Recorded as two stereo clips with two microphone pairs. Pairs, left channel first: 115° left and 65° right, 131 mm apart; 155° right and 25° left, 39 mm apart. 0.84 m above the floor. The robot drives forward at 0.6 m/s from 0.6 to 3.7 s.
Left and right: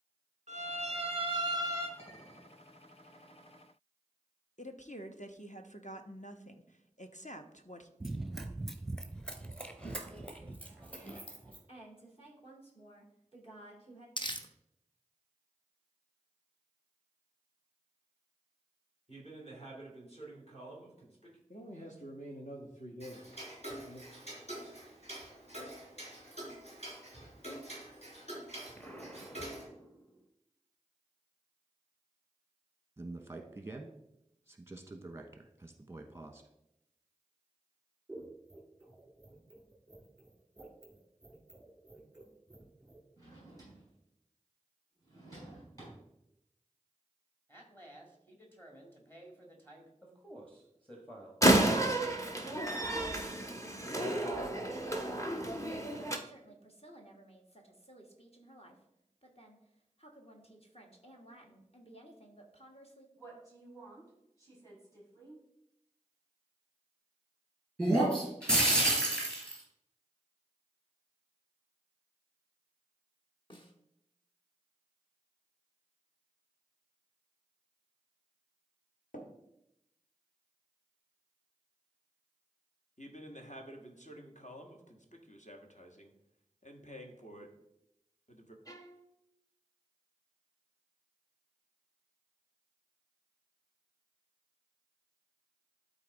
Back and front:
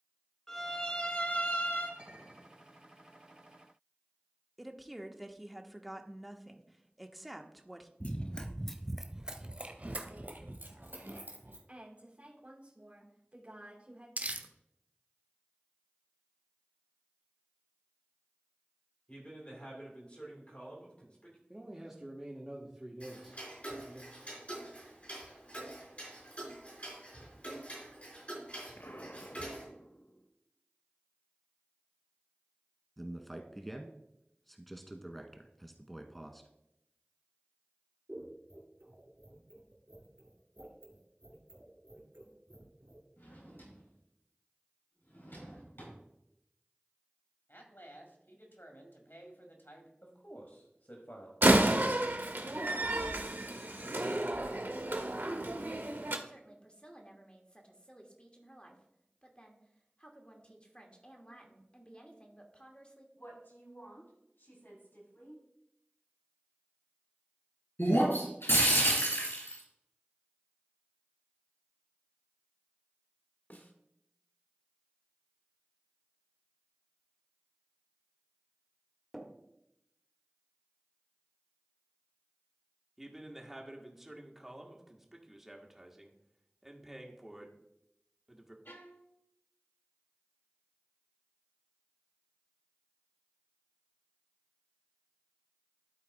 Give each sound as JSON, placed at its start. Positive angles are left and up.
{"t": 0.5, "sound": "a violin", "azimuth_deg": -80, "distance_m": 0.8}
{"t": 2.0, "sound": "a clink", "azimuth_deg": 80, "distance_m": 3.5}
{"t": 4.6, "sound": "a woman speaking", "azimuth_deg": 110, "distance_m": 0.8}
{"t": 8.0, "sound": "running footsteps", "azimuth_deg": -150, "distance_m": 1.0}
{"t": 11.7, "sound": "a woman speaking", "azimuth_deg": 75, "distance_m": 2.5}
{"t": 14.2, "sound": "crumpling", "azimuth_deg": 65, "distance_m": 0.6}
{"t": 19.1, "sound": "a man speaking", "azimuth_deg": 150, "distance_m": 3.0}
{"t": 21.5, "sound": "a man speaking", "azimuth_deg": 105, "distance_m": 1.0}
{"t": 23.0, "sound": "ticking", "azimuth_deg": 150, "distance_m": 4.0}
{"t": 28.8, "sound": "an explosion", "azimuth_deg": -165, "distance_m": 0.8}
{"t": 33.0, "sound": "a man speaking", "azimuth_deg": -75, "distance_m": 0.8}
{"t": 38.1, "sound": "scissors", "azimuth_deg": 20, "distance_m": 2.0}
{"t": 43.2, "sound": "a drawer", "azimuth_deg": 180, "distance_m": 5.0}
{"t": 47.5, "sound": "a man speaking", "azimuth_deg": -170, "distance_m": 1.9}
{"t": 50.0, "sound": "a man speaking", "azimuth_deg": -165, "distance_m": 1.2}
{"t": 51.4, "sound": "a door slam", "azimuth_deg": 50, "distance_m": 0.9}
{"t": 56.3, "sound": "a woman speaking", "azimuth_deg": 145, "distance_m": 1.5}
{"t": 63.2, "sound": "a woman speaking", "azimuth_deg": -175, "distance_m": 5.0}
{"t": 67.8, "sound": "breaking glass", "azimuth_deg": -160, "distance_m": 2.5}
{"t": 73.5, "sound": "a snare drum", "azimuth_deg": 165, "distance_m": 1.0}
{"t": 79.1, "sound": "tapping", "azimuth_deg": 110, "distance_m": 1.4}
{"t": 83.0, "sound": "a man speaking", "azimuth_deg": 105, "distance_m": 1.2}
{"t": 88.7, "sound": "a violin", "azimuth_deg": 175, "distance_m": 0.8}